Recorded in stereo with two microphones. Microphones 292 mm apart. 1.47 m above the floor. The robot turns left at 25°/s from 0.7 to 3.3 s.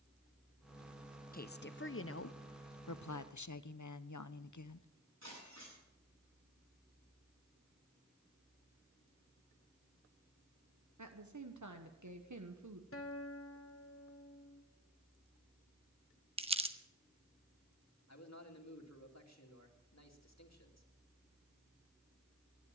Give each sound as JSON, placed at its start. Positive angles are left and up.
{"t": 1.3, "sound": "a woman speaking", "azimuth_deg": 150, "distance_m": 0.7}
{"t": 5.2, "sound": "breaking glass", "side_deg": -65, "distance_m": 9.5}
{"t": 11.0, "sound": "a woman speaking", "side_deg": -80, "distance_m": 1.2}
{"t": 12.9, "sound": "a guitar", "side_deg": 50, "distance_m": 1.3}
{"t": 16.4, "sound": "crumpling", "side_deg": -20, "distance_m": 0.8}
{"t": 18.1, "sound": "a man speaking", "side_deg": 65, "distance_m": 2.5}